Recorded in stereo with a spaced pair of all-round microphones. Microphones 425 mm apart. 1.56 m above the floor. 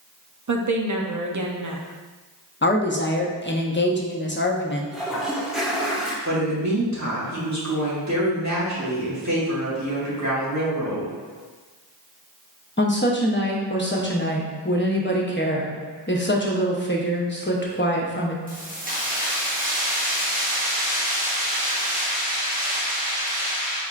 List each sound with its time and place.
0.5 s a woman speaking: 45° right (ahead or behind), 0.6 m
2.6 s a woman speaking: 25° left (ahead or behind), 0.6 m
4.9 s a toilet flushing: centre (ahead or behind), 0.7 m
6.2 s a woman speaking: 40° right (ahead or behind), 1.7 m
12.8 s a woman speaking: 25° left (ahead or behind), 0.8 m
18.5 s keys jangling: 20° right (ahead or behind), 1.1 m